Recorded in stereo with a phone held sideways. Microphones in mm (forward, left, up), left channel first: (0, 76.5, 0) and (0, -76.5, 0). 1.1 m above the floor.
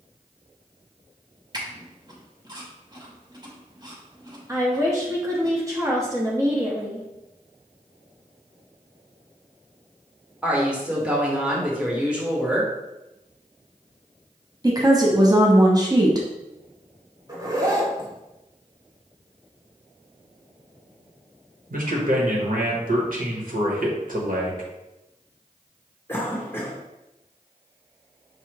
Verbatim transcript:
I wish we could leave Charleston immediately. Are you still going on with your usual work? Because it was on one sheet. Mister Benyon ran thirteen for a hit to leg.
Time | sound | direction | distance
1.5 | a squeak | 30° right (ahead or behind) | 0.8 m
4.5 | a woman speaking | 20° right (ahead or behind) | 0.8 m
10.4 | a woman speaking | 10° right (ahead or behind) | 1.0 m
14.6 | a woman speaking | 25° right (ahead or behind) | 0.6 m
17.3 | a zipper | 25° right (ahead or behind) | 0.7 m
21.7 | a man speaking | 75° right (ahead or behind) | 1.1 m
26.1 | a cough | 15° left (ahead or behind) | 0.9 m